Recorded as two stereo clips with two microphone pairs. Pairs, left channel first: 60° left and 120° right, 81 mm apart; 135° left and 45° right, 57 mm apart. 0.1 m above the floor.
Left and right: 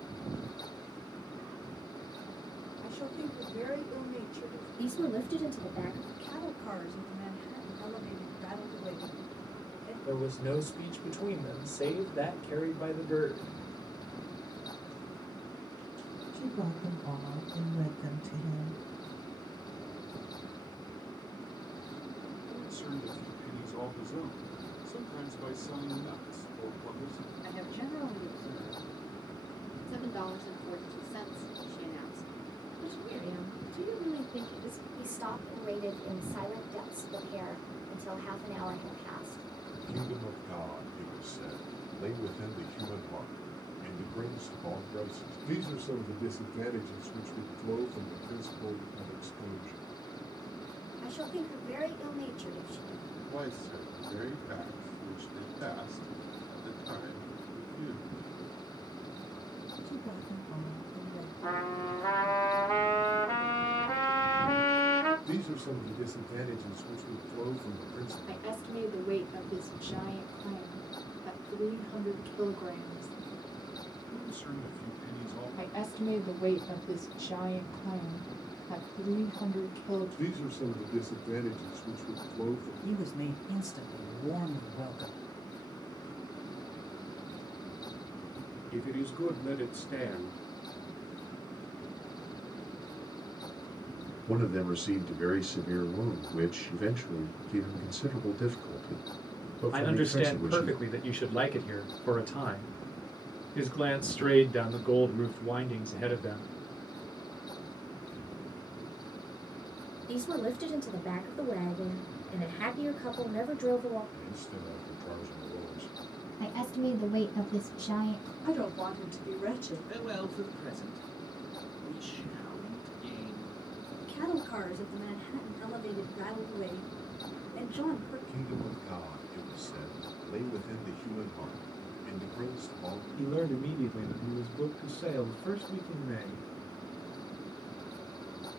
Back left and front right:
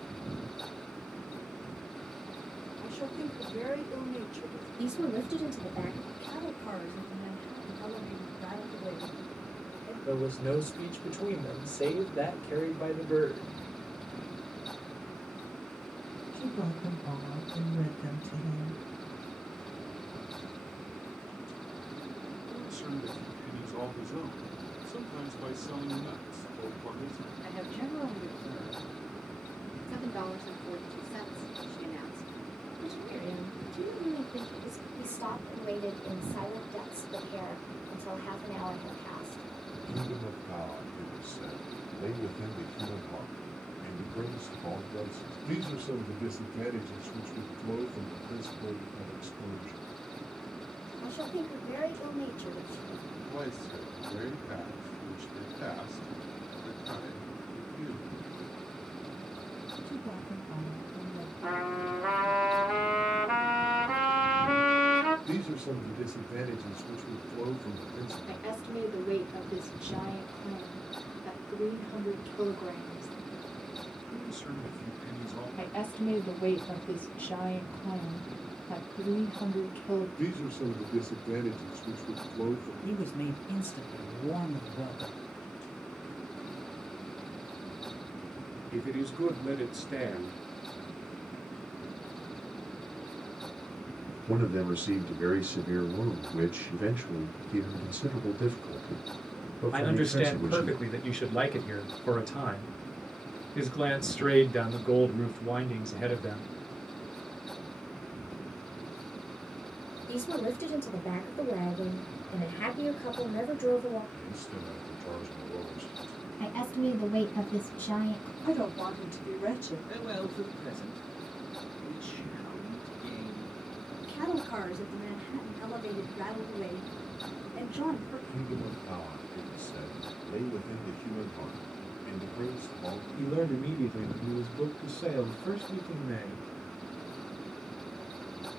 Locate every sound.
2.8 s a woman speaking: 50° left, 2.5 m
4.8 s a woman speaking: 20° left, 1.9 m
6.1 s a woman speaking: 175° left, 2.0 m
10.1 s a man speaking: 85° left, 2 m
16.3 s a woman speaking: 170° right, 1.8 m
22.5 s a man speaking: 40° left, 1.9 m
27.4 s a man speaking: 60° left, 2.5 m
29.9 s a woman speaking: 65° left, 1.8 m
32.8 s a woman speaking: 125° right, 1.2 m
35.0 s a woman speaking: straight behind, 1.7 m
39.9 s a man speaking: 120° left, 1.8 m
45.5 s a man speaking: 30° left, 2 m
51.0 s a woman speaking: 165° left, 1.6 m
53.3 s a man speaking: 135° right, 1.9 m
59.8 s a woman speaking: 85° left, 2.5 m
61.4 s a trumpet: 35° left, 1.4 m
65.2 s a man speaking: 110° right, 1.5 m
68.3 s a woman speaking: 100° right, 1.5 m
74.1 s a man speaking: 65° left, 1.1 m
75.6 s a woman speaking: 80° left, 2.5 m
80.2 s a man speaking: 70° left, 1.8 m
82.8 s a man speaking: 90° left, 2.0 m
88.7 s a man speaking: 45° left, 1.1 m
94.3 s a man speaking: 40° right, 1.5 m
99.7 s a man speaking: 95° left, 1.1 m
110.1 s a woman speaking: 130° left, 1.5 m
114.1 s a man speaking: 50° left, 2 m
116.4 s a woman speaking: 85° left, 2.5 m
118.4 s a woman speaking: 100° left, 1.4 m
119.9 s a man speaking: 155° left, 1.2 m
124.0 s a woman speaking: 25° left, 1.4 m
128.3 s a man speaking: 165° left, 1.7 m
133.2 s a man speaking: 95° left, 1.4 m